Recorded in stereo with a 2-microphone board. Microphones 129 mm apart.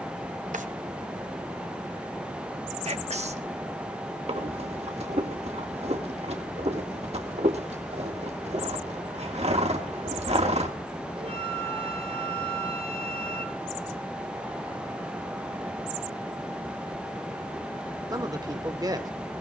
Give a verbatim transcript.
X. None of the people get.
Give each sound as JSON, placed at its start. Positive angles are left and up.
{"t": 0.5, "sound": "a drawer", "side_deg": -80, "distance_m": 1.5}
{"t": 2.9, "sound": "whispering", "side_deg": -60, "distance_m": 1.7}
{"t": 4.3, "sound": "breathing", "side_deg": -55, "distance_m": 2.5}
{"t": 11.2, "sound": "a flute", "side_deg": -50, "distance_m": 6.5}
{"t": 18.1, "sound": "a man speaking", "side_deg": -30, "distance_m": 1.9}